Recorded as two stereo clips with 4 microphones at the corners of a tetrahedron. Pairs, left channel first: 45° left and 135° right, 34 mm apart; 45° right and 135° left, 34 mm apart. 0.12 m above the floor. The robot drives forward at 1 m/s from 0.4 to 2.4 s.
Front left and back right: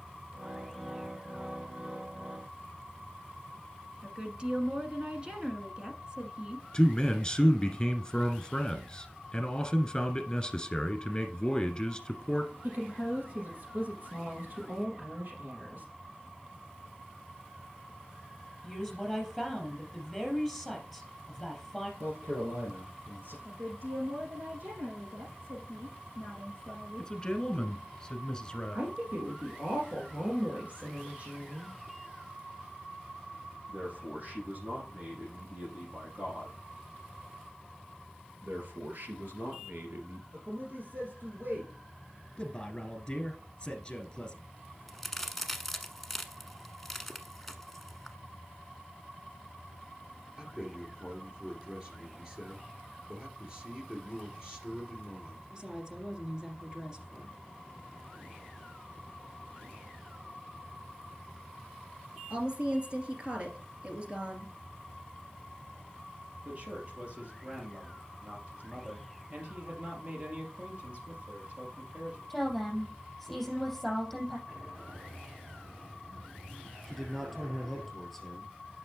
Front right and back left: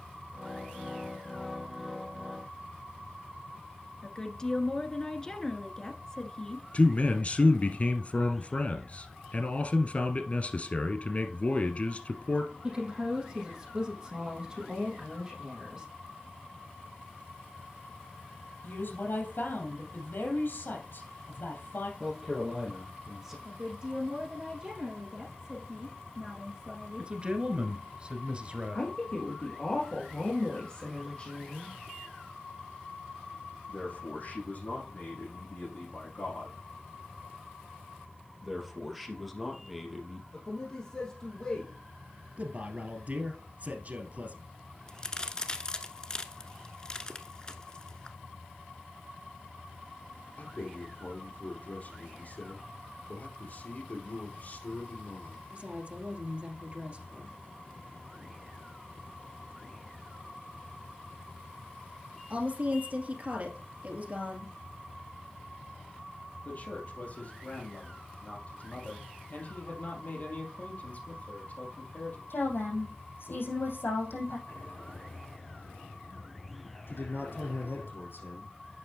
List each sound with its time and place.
4.0 s a woman speaking: 100° right, 1.2 m
6.7 s a man speaking: 15° right, 1.5 m
12.6 s a woman speaking: 160° right, 4.5 m
18.6 s a woman speaking: 55° right, 3.5 m
22.0 s a man speaking: 150° right, 3.5 m
23.4 s a woman speaking: 155° right, 4.5 m
27.0 s a man speaking: 100° left, 1.4 m
28.7 s a woman speaking: 105° right, 2 m
33.7 s a man speaking: 90° right, 6 m
38.4 s a man speaking: 145° right, 2.5 m
40.3 s a man speaking: 120° right, 3 m
42.4 s a man speaking: 110° left, 1.8 m
44.9 s a crack: 35° right, 0.9 m
50.4 s a man speaking: 70° right, 2.5 m
55.5 s a woman speaking: 160° left, 2.0 m
62.3 s a woman speaking: 165° left, 2.5 m
66.5 s a man speaking: 85° right, 2.5 m
72.3 s a woman speaking: 45° right, 5.5 m
74.5 s breathing: 85° right, 6 m
76.9 s a man speaking: 45° right, 4.5 m